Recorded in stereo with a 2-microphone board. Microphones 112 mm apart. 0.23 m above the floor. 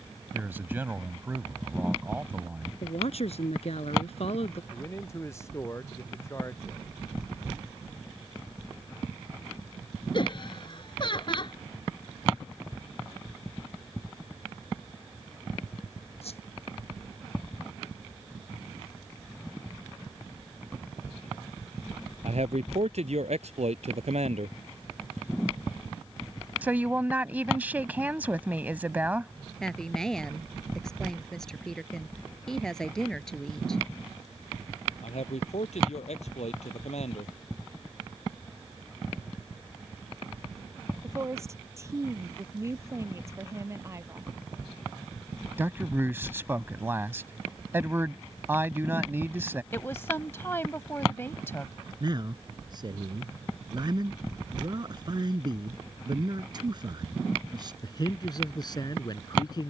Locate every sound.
0.3 s a man speaking: 20° right (ahead or behind)
2.8 s a woman speaking: 70° left (ahead or behind)
4.7 s a man speaking: 25° left (ahead or behind)
10.1 s laughter: 45° left (ahead or behind)
16.2 s a squeak: 65° left (ahead or behind)
22.2 s a man speaking: 75° right (ahead or behind)
26.6 s a woman speaking: 15° right (ahead or behind)
29.6 s a woman speaking: 5° left (ahead or behind)
35.0 s a man speaking: 80° left
41.0 s a woman speaking: 25° right (ahead or behind)
45.6 s a man speaking: 20° right (ahead or behind)
49.7 s a woman speaking: 20° left (ahead or behind)
52.0 s a man speaking: 40° right (ahead or behind)
57.8 s a man speaking: 40° left (ahead or behind)